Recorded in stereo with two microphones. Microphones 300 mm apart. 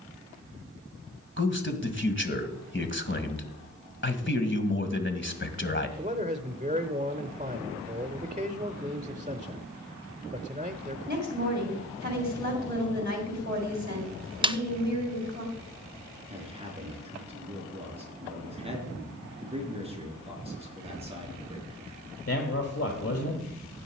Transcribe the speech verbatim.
"Ghost of the future," he exclaimed, "I fear you more than any spectre I—" The weather has been very warm and fine on the whole, with occasional gleams of sunshine. But tonight there... Next morning, having slept little the night before the ascent, and being wearied and clumsy... had happened to where it was, and what was met them, the great nursery of boxes for that side of the river. Damn rough luck, wasn't it?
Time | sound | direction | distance
1.4 | a man speaking | 40° left (ahead or behind) | 1.8 m
6.0 | a man speaking | 25° right (ahead or behind) | 0.9 m
11.1 | a woman speaking | 35° right (ahead or behind) | 2.5 m
14.4 | a snare drum | 15° right (ahead or behind) | 0.6 m
16.3 | a man speaking | 20° right (ahead or behind) | 5 m
22.3 | a man speaking | 50° left (ahead or behind) | 1.6 m